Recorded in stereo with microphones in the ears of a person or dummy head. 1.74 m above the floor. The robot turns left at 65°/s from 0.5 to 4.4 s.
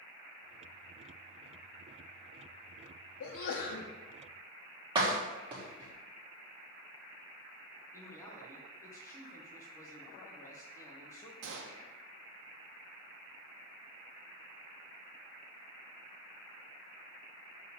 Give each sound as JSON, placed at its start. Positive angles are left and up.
{"t": 3.2, "sound": "a sneeze", "azimuth_deg": 100, "distance_m": 0.7}
{"t": 5.0, "sound": "a door slam", "side_deg": -25, "distance_m": 1.3}
{"t": 7.9, "sound": "a man speaking", "side_deg": 15, "distance_m": 1.0}
{"t": 11.4, "sound": "a gunshot", "side_deg": -60, "distance_m": 0.8}